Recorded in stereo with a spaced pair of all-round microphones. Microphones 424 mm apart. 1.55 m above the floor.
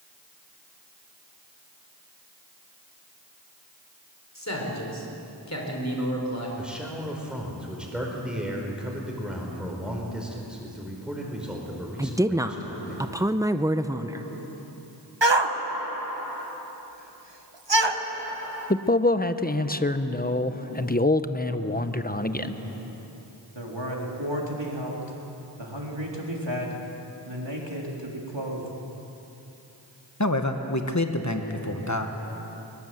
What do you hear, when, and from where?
4.3 s a man speaking: 40° left (ahead or behind), 4.5 m
6.6 s a man speaking: centre (ahead or behind), 4.5 m
12.0 s a woman speaking: 10° right (ahead or behind), 0.6 m
15.2 s a shout: 80° right, 1.6 m
18.7 s a man speaking: 20° left (ahead or behind), 0.8 m
23.6 s a man speaking: 90° right, 4 m
30.2 s a man speaking: 40° left (ahead or behind), 1.2 m